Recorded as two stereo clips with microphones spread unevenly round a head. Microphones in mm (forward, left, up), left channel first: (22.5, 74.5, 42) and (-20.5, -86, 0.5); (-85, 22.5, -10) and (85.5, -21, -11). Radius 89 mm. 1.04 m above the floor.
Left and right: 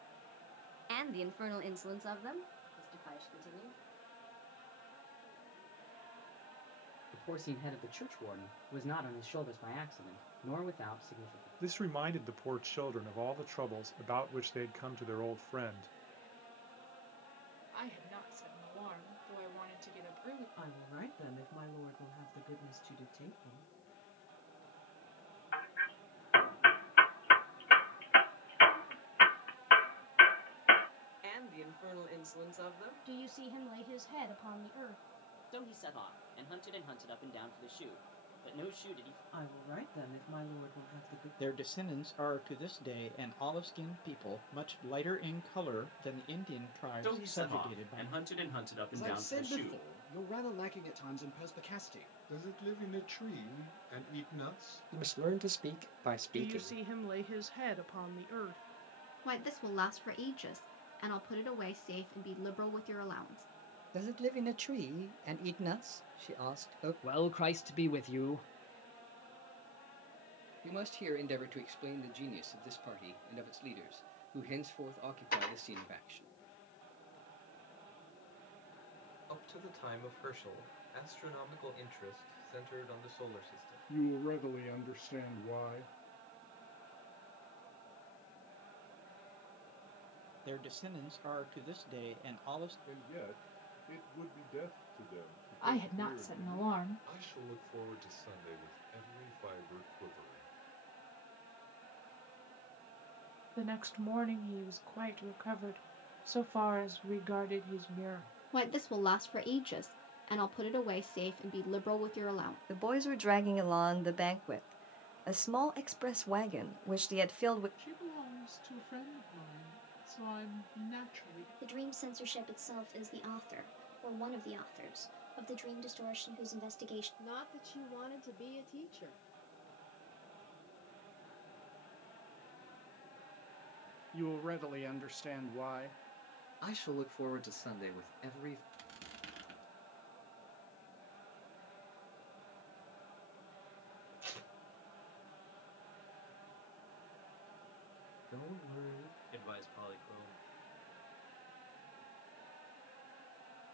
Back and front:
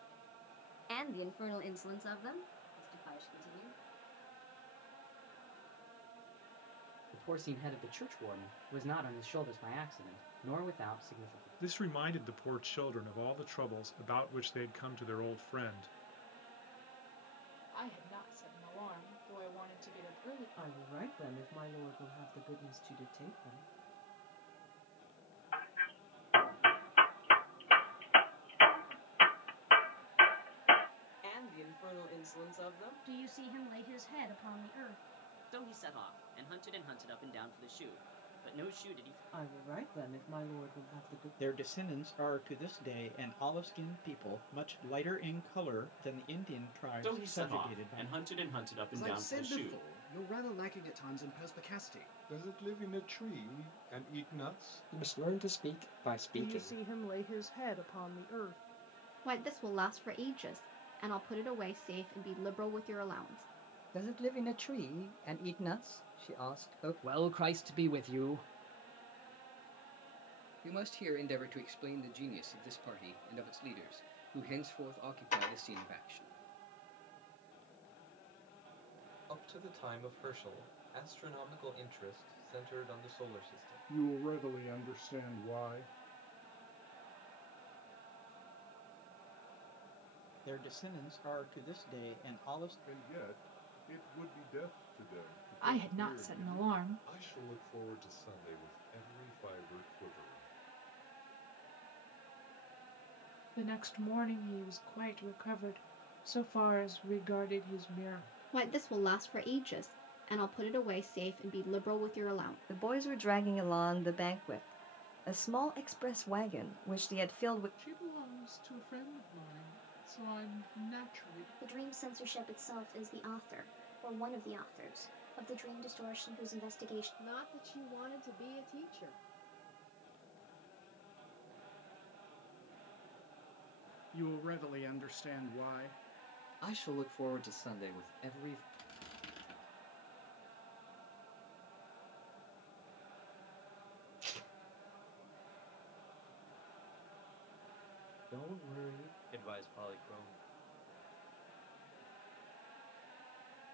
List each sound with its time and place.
0.9 s a woman speaking: 105° right, 0.6 m; by 3.8 s 150° left, 1.4 m
7.1 s a man speaking: 20° left, 1.1 m
11.6 s a man speaking: 175° right, 0.6 m
17.7 s a woman speaking: 130° right, 1.3 m
20.6 s a woman speaking: 80° left, 1.0 m
25.5 s hammering: 115° left, 1.7 m
31.2 s a woman speaking: 140° right, 1.4 m
33.0 s a woman speaking: 50° right, 1.8 m
35.5 s a man speaking: 10° left, 1.0 m
39.3 s a woman speaking: 75° left, 1.4 m
41.4 s a man speaking: 140° left, 0.8 m
47.0 s a man speaking: 45° left, 1.8 m
48.9 s a man speaking: 135° left, 1.0 m
52.3 s a man speaking: 85° left, 1.3 m
54.9 s a man speaking: 140° right, 0.8 m
56.3 s a woman speaking: 120° right, 0.6 m
59.2 s a woman speaking: 70° left, 0.7 m
63.9 s a man speaking: 110° right, 0.5 m
67.0 s a man speaking: 25° left, 0.6 m
70.6 s a man speaking: 60° right, 0.9 m
75.3 s dishes clattering: 115° left, 1.2 m
79.3 s a man speaking: 50° left, 1.9 m
83.9 s a man speaking: 110° left, 0.7 m
90.5 s a man speaking: 135° right, 0.6 m
92.9 s a man speaking: 140° left, 0.7 m
95.6 s a woman speaking: 5° left, 0.7 m
97.1 s a man speaking: 145° right, 1.4 m
103.6 s a woman speaking: 170° right, 1.0 m
108.5 s a woman speaking: 135° left, 0.7 m
112.7 s a woman speaking: 125° right, 0.6 m
117.8 s a woman speaking: 125° left, 2 m
121.6 s a woman speaking: 90° right, 1.1 m
127.2 s a woman speaking: 125° left, 0.6 m
134.1 s a man speaking: 170° left, 0.6 m
136.6 s a man speaking: 110° left, 1.3 m
138.7 s a squeak: 130° right, 1.1 m
144.2 s tape being pulled: 15° right, 0.7 m
148.3 s a man speaking: 80° left, 1.0 m